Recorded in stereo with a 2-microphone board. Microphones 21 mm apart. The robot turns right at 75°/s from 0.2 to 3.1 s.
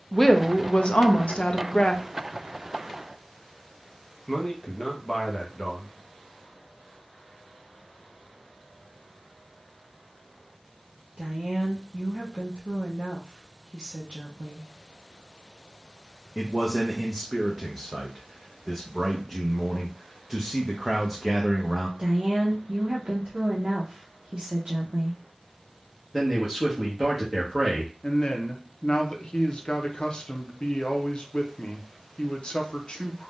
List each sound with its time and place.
0.1 s a woman speaking: 10° left, 0.5 m; by 2.0 s 145° left, 0.5 m
4.3 s a man speaking: 5° left (ahead or behind), 0.6 m
11.2 s a woman speaking: 50° right (ahead or behind), 0.6 m
16.4 s a man speaking: 10° right (ahead or behind), 0.5 m
22.0 s a woman speaking: 50° right (ahead or behind), 0.6 m
26.1 s a man speaking: 5° right (ahead or behind), 0.7 m
28.0 s a man speaking: 50° left (ahead or behind), 0.6 m